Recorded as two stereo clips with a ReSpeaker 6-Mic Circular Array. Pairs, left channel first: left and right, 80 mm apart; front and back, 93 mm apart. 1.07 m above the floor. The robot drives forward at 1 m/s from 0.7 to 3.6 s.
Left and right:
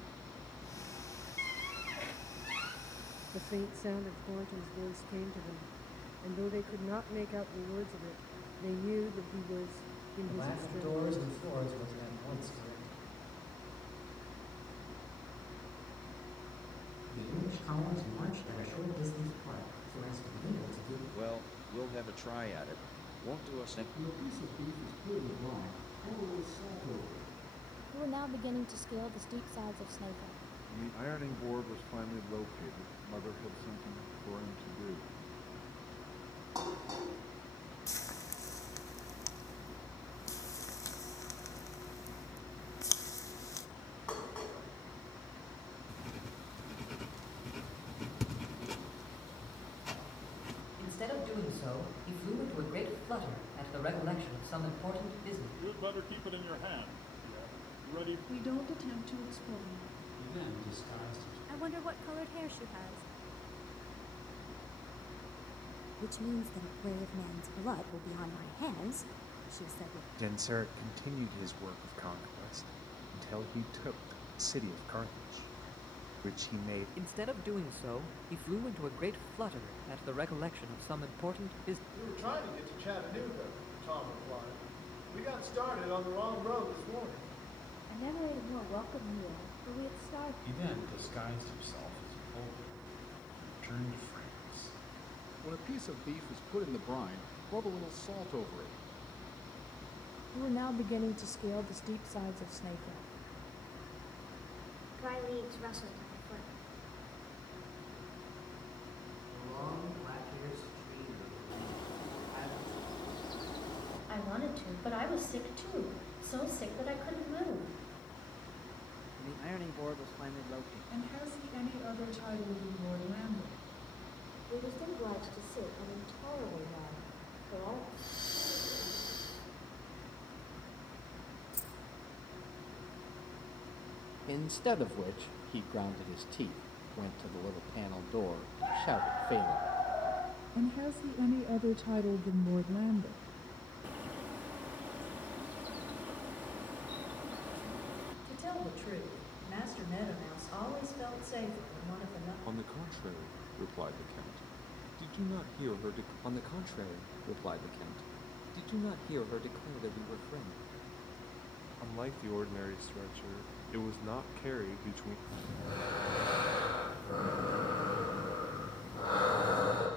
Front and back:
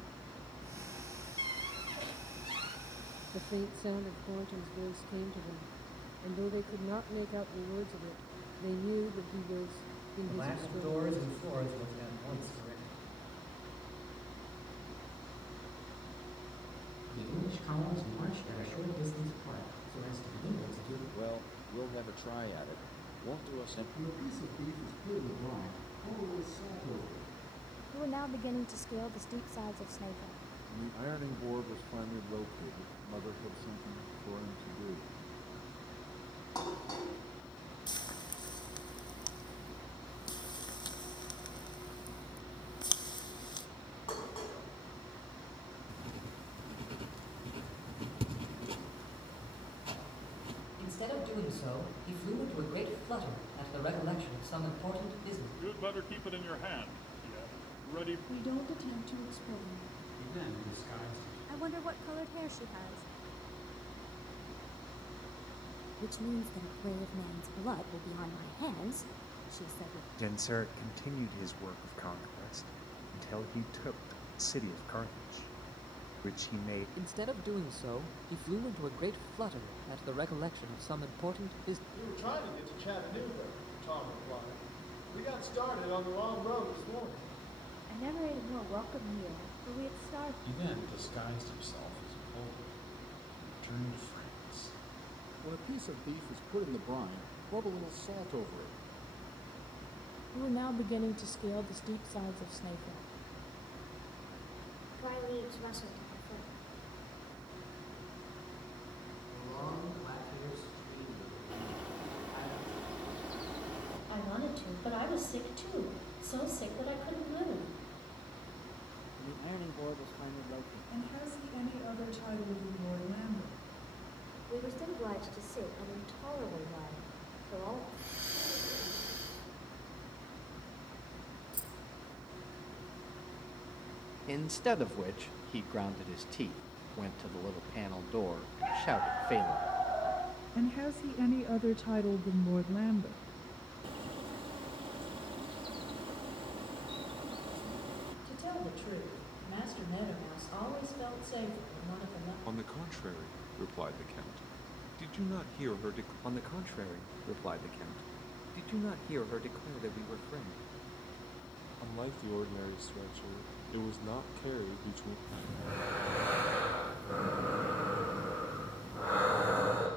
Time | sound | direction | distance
1.4 | a squeak | 150° left | 1.6 m
3.3 | a woman speaking | 130° right | 0.5 m
10.3 | a man speaking | 110° left | 5.5 m
17.1 | a man speaking | 35° left | 9 m
21.1 | a man speaking | 5° left | 1.0 m
23.9 | a man speaking | 50° right | 7.5 m
27.9 | a woman speaking | 60° right | 0.7 m
30.7 | a man speaking | 160° left | 1.2 m
36.5 | dishes clattering | 45° right | 6 m
37.9 | frying | 40° left | 0.9 m
44.1 | dishes clattering | 15° left | 5.5 m
45.9 | writing | straight behind | 3 m
50.8 | a man speaking | 20° left | 6.5 m
55.6 | a man speaking | 75° right | 1.7 m
58.3 | a woman speaking | 10° left | 2.5 m
60.2 | a man speaking | 70° left | 7.5 m
61.5 | a woman speaking | 140° right | 0.6 m
66.0 | a woman speaking | 45° left | 1.0 m
70.2 | a man speaking | 50° right | 0.9 m
77.0 | a man speaking | 155° right | 0.6 m
82.0 | a man speaking | 20° right | 6.5 m
87.9 | a woman speaking | 115° left | 1.6 m
90.4 | a man speaking | 20° left | 5 m
95.4 | a man speaking | 170° left | 1.2 m
100.3 | a woman speaking | 40° left | 1.1 m
105.0 | a woman speaking | 10° right | 3.5 m
109.3 | a man speaking | 40° right | 9 m
111.5 | a bird | 105° left | 3.5 m
114.1 | a woman speaking | 15° left | 6.5 m
119.2 | a man speaking | 5° left | 0.9 m
120.9 | a woman speaking | 10° left | 5 m
124.5 | a woman speaking | 90° left | 4.5 m
127.9 | breathing | 110° left | 5 m
131.5 | keys jangling | 145° left | 3.5 m
134.3 | a man speaking | 85° left | 1.1 m
138.6 | a dog barking | 85° left | 8 m
140.6 | a woman speaking | 80° right | 0.7 m
143.8 | a bird | 160° right | 1.1 m
148.2 | a woman speaking | 30° left | 5 m
152.4 | a man speaking | 85° right | 1.0 m
156.2 | a man speaking | 70° left | 1.3 m
161.8 | a man speaking | 20° left | 0.9 m
165.3 | breathing | 70° left | 9 m